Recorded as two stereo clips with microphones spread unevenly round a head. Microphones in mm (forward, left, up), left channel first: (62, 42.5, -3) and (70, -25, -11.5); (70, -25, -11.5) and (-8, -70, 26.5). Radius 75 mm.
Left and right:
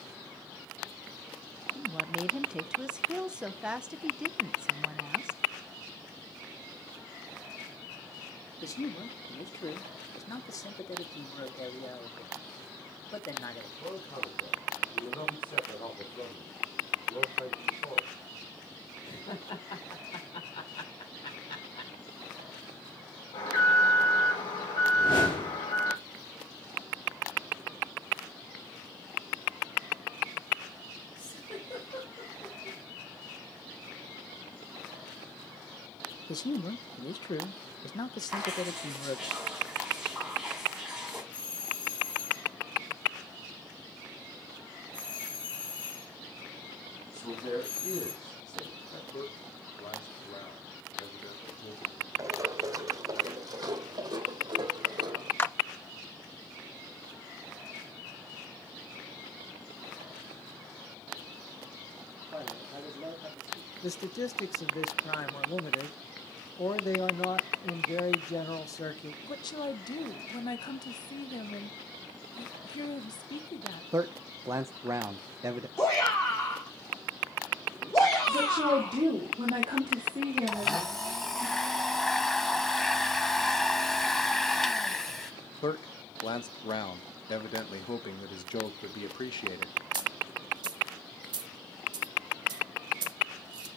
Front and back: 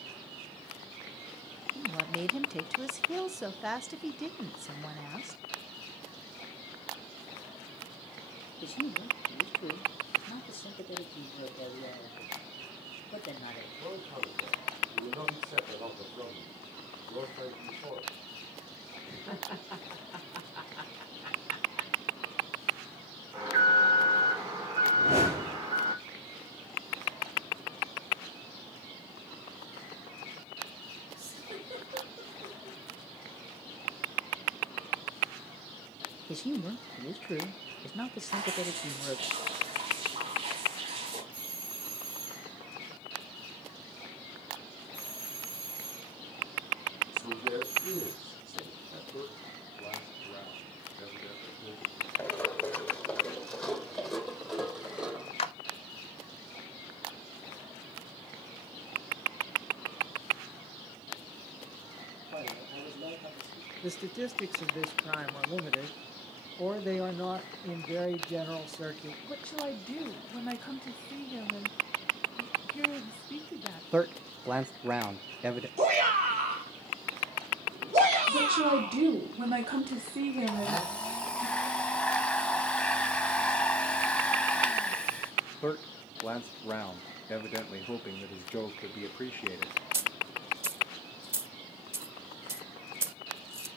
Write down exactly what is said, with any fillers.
What made him take to his heels so fast if he didn't? Someone asked. It's you, no? It's true. It's not the sympathetic humor of their reality. But then not it. Don't apologize. You will not accept an offer from me. Your faithful choice. His humor, it is true, is not the sympathetic humor of So there is, said Pepper, last round, The statistics of this crime are limited, or they are not in very general circuit. What shall I do when I come to see him and hear him speak again? Bert glanced round, evident. What shall I do when I come to see him and... Bert glanced round, evidently hoping that his joke could be appreciated.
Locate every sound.
1.8 s a woman speaking: 25° right, 0.7 m
8.6 s a man speaking: 60° left, 1.7 m
13.8 s a man speaking: 145° left, 5.5 m
19.0 s laughter: 125° left, 3.5 m
23.3 s an alarm: 135° left, 5 m
24.9 s a whoosh: 135° left, 3 m
31.2 s a giggle: 155° left, 5.5 m
36.3 s a man speaking: 95° left, 0.8 m
38.3 s dripping: 170° right, 4.5 m
41.3 s a doorbell: 150° left, 7 m
47.1 s a man speaking: 155° left, 6 m
49.1 s a man speaking: 105° left, 3.5 m
52.2 s running footsteps: 45° right, 3.5 m; by 55.3 s 80° right, 3 m
55.4 s a clap: 35° left, 1.0 m
62.3 s a man speaking: 165° right, 2.5 m
63.8 s a man speaking: 95° left, 0.9 m
69.2 s a woman speaking: 95° left, 1.0 m
73.9 s a man speaking: 55° right, 0.6 m
75.8 s a shout: 170° left, 3 m
78.3 s a woman speaking: 130° right, 3 m
80.5 s a blender: 160° left, 0.9 m
85.6 s a man speaking: 95° left, 0.9 m
89.9 s a dropped coin: 100° right, 1.4 m